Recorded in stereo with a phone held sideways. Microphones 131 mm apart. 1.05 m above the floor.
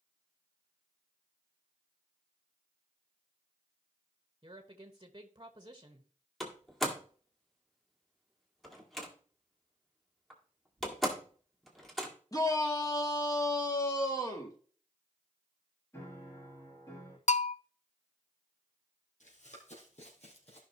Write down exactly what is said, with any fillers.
You're up against a big proposition. Goal!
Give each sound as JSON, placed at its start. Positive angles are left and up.
{"t": 4.4, "sound": "a woman speaking", "side_deg": -35, "distance_m": 1.1}
{"t": 6.4, "sound": "a door slam", "side_deg": 0, "distance_m": 1.7}
{"t": 12.3, "sound": "a shout", "side_deg": 25, "distance_m": 2.0}
{"t": 15.9, "sound": "a piano", "side_deg": 20, "distance_m": 2.5}
{"t": 17.3, "sound": "a bell", "side_deg": 65, "distance_m": 0.6}
{"t": 19.2, "sound": "running footsteps", "side_deg": 60, "distance_m": 2.5}